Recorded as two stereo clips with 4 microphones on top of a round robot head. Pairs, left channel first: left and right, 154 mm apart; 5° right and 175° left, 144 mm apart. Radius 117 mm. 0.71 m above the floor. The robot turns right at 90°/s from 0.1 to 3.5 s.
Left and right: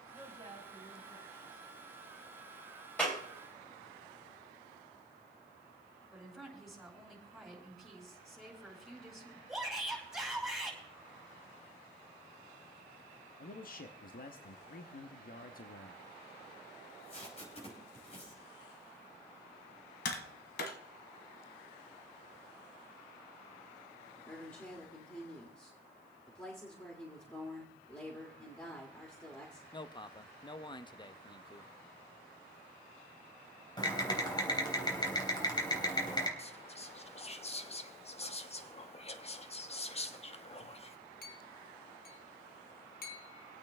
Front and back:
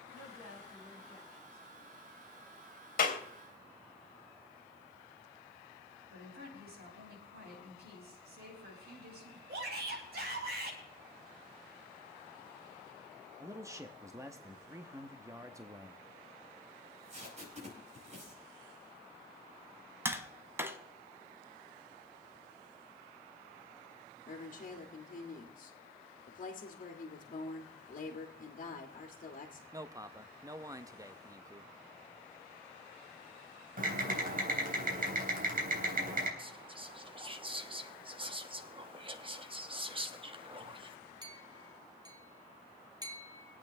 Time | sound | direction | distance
0.1 | a woman speaking | 170° right | 4.5 m
3.0 | a clap | 10° left | 3.5 m
6.1 | a woman speaking | straight behind | 6.5 m
9.5 | a shout | 175° right | 5 m
13.4 | a man speaking | 105° left | 0.9 m
16.8 | tape being pulled | 135° left | 6 m
20.1 | tapping | 100° left | 1.2 m
24.3 | a woman speaking | 10° left | 1.8 m
29.7 | a man speaking | 125° left | 0.7 m
33.8 | typing on a keyboard | 155° left | 3.5 m
36.4 | whispering | 130° left | 1.3 m
41.2 | a clink | 110° left | 2.5 m